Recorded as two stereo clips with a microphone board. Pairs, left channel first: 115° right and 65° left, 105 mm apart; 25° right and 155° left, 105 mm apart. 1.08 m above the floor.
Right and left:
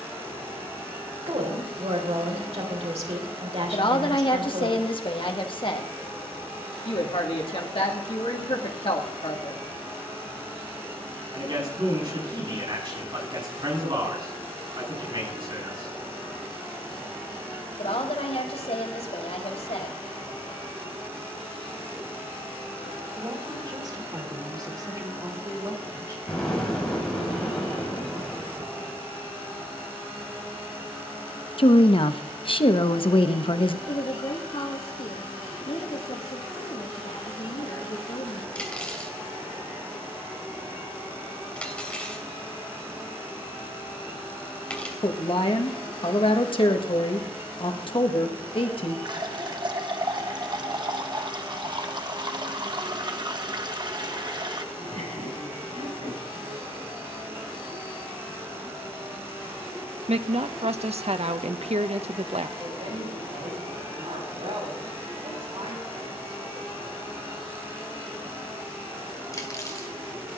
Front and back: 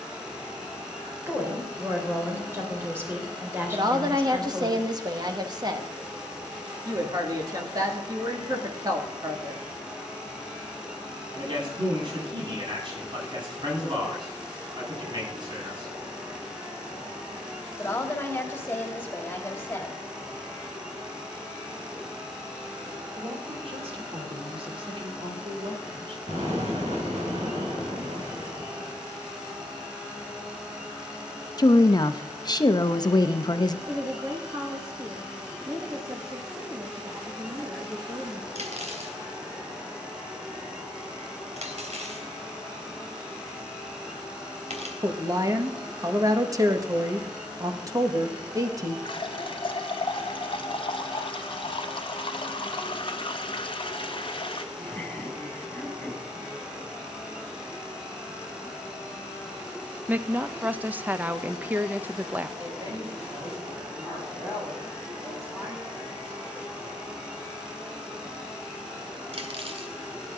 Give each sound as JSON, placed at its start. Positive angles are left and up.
{"t": 1.3, "sound": "a woman speaking", "azimuth_deg": 90, "distance_m": 4.0}
{"t": 3.7, "sound": "a woman speaking", "azimuth_deg": -150, "distance_m": 1.6}
{"t": 6.8, "sound": "a woman speaking", "azimuth_deg": -145, "distance_m": 2.0}
{"t": 11.3, "sound": "a man speaking", "azimuth_deg": 110, "distance_m": 8.5}
{"t": 17.8, "sound": "a woman speaking", "azimuth_deg": -95, "distance_m": 3.0}
{"t": 23.2, "sound": "a woman speaking", "azimuth_deg": 120, "distance_m": 3.5}
{"t": 26.3, "sound": "an explosion", "azimuth_deg": 160, "distance_m": 6.5}
{"t": 31.6, "sound": "a woman speaking", "azimuth_deg": -75, "distance_m": 0.9}
{"t": 33.9, "sound": "a woman speaking", "azimuth_deg": -140, "distance_m": 1.8}
{"t": 38.5, "sound": "cutlery clinking", "azimuth_deg": 170, "distance_m": 3.0}
{"t": 45.0, "sound": "a woman speaking", "azimuth_deg": -145, "distance_m": 1.6}
{"t": 49.0, "sound": "a running tap", "azimuth_deg": 20, "distance_m": 0.9}
{"t": 54.8, "sound": "laughter", "azimuth_deg": 60, "distance_m": 6.5}
{"t": 60.1, "sound": "a woman speaking", "azimuth_deg": 85, "distance_m": 0.7}
{"t": 62.6, "sound": "a woman speaking", "azimuth_deg": 90, "distance_m": 9.0}
{"t": 69.3, "sound": "cutlery clinking", "azimuth_deg": -170, "distance_m": 2.0}